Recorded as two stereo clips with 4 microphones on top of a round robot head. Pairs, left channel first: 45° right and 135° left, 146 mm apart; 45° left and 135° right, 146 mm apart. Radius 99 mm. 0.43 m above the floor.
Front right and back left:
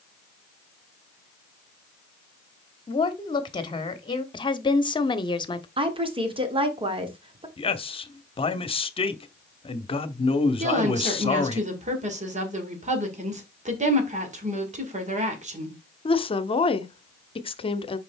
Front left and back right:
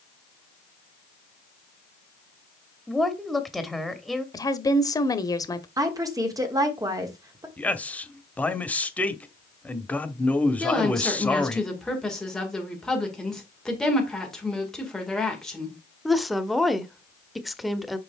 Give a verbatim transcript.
Warden looked at her. It has been so many years, my... I perceived it likewise. But Yes, by mistake, and God knows Still I was uncertain as to sorry. the purposes of the Republicans, the Democrats were moved to further action. "The Savoy!" exclaimed a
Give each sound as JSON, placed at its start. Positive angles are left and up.
{"t": 2.9, "sound": "a woman speaking", "azimuth_deg": -45, "distance_m": 1.1}
{"t": 4.3, "sound": "a woman speaking", "azimuth_deg": -5, "distance_m": 1.0}
{"t": 5.8, "sound": "a woman speaking", "azimuth_deg": 170, "distance_m": 1.6}
{"t": 7.6, "sound": "a man speaking", "azimuth_deg": -30, "distance_m": 1.0}
{"t": 10.6, "sound": "a woman speaking", "azimuth_deg": 130, "distance_m": 2.0}
{"t": 16.1, "sound": "a woman speaking", "azimuth_deg": -45, "distance_m": 0.8}